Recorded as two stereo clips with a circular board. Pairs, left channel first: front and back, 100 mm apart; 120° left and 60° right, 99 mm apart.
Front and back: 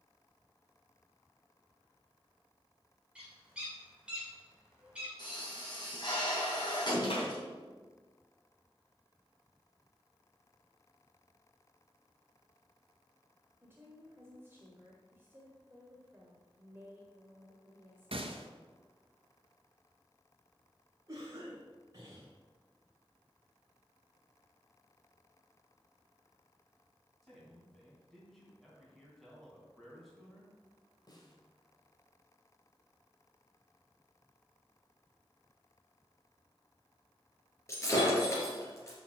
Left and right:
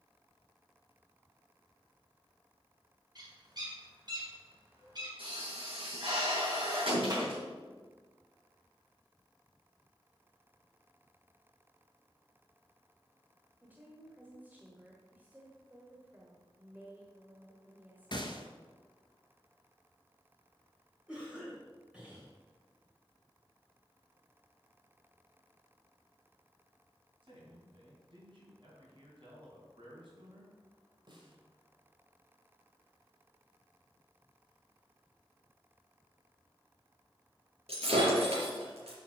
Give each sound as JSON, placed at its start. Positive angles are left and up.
{"t": 3.1, "sound": "a bird", "azimuth_deg": -100, "distance_m": 3.5}
{"t": 5.2, "sound": "a pop", "azimuth_deg": -40, "distance_m": 3.5}
{"t": 7.1, "sound": "a clap", "azimuth_deg": -15, "distance_m": 3.0}
{"t": 13.6, "sound": "a woman speaking", "azimuth_deg": -125, "distance_m": 1.4}
{"t": 18.1, "sound": "a gunshot", "azimuth_deg": 160, "distance_m": 1.0}
{"t": 21.1, "sound": "a cough", "azimuth_deg": -135, "distance_m": 2.0}
{"t": 27.2, "sound": "a man speaking", "azimuth_deg": -90, "distance_m": 3.0}
{"t": 31.1, "sound": "a snare drum", "azimuth_deg": -40, "distance_m": 1.7}
{"t": 37.7, "sound": "breaking glass", "azimuth_deg": -60, "distance_m": 3.5}